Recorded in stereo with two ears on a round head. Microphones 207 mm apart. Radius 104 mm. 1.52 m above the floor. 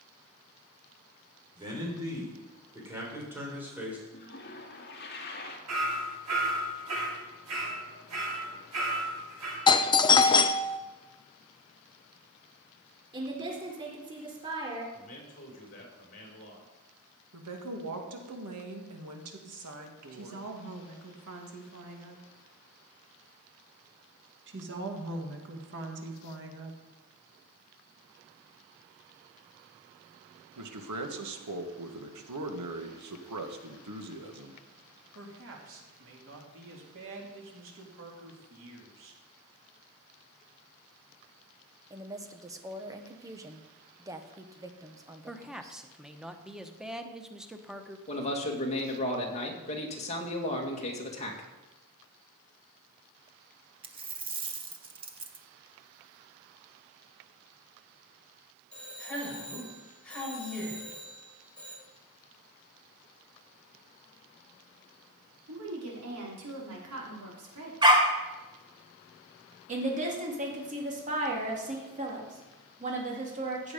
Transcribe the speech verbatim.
Then indeed the captive turned his face in the distance they could see the spire. The man told you that, the man lied. Rebecca walked up the lane and went to the side door. She's all home, echoed Francie, flying up. She's all home, echoed Francie, flying up. Mister Francis spoke with an extraordinary suppressed enthusiasm. Perhaps it may not be as bad as Mister Parker fears. In the midst of disorder and confusion, death heaped victims on victims. Perhaps it may not be as bad as Mister Parker. One of us should remain abroad at night, ready to sound the alarm in case of attack. Hello, how are you? I'm going to give Anne two of my cotton work spreads. In the distance they could see the spire of Saint Philip's, one of the historic churches.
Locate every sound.
1.6 s a man speaking: 20° right (ahead or behind), 5 m; by 4.0 s 5° right (ahead or behind), 6 m
4.1 s a toilet flushing: 45° left (ahead or behind), 1.8 m
5.7 s hammering: 85° right, 8 m
9.7 s a doorbell: 20° left (ahead or behind), 0.7 m
13.1 s a woman speaking: 25° right (ahead or behind), 4 m
14.9 s a man speaking: 40° left (ahead or behind), 5 m
17.3 s a woman speaking: 75° right (ahead or behind), 2.5 m
20.1 s a woman speaking: 70° right (ahead or behind), 2.5 m
24.5 s a woman speaking: 50° right (ahead or behind), 2.0 m
30.6 s a man speaking: 85° right, 1.6 m
35.1 s a man speaking: 60° right (ahead or behind), 3 m
41.9 s a woman speaking: 15° right (ahead or behind), 1.2 m
45.3 s a man speaking: 5° right (ahead or behind), 1.0 m
48.1 s a man speaking: 30° left (ahead or behind), 2.5 m
53.8 s a dropped coin: 25° right (ahead or behind), 1.2 m
58.7 s a man speaking: 5° left (ahead or behind), 6.5 m
65.5 s a woman speaking: 75° right (ahead or behind), 4.5 m
67.8 s a dog barking: 20° right (ahead or behind), 2.5 m
69.7 s a woman speaking: 35° right (ahead or behind), 3 m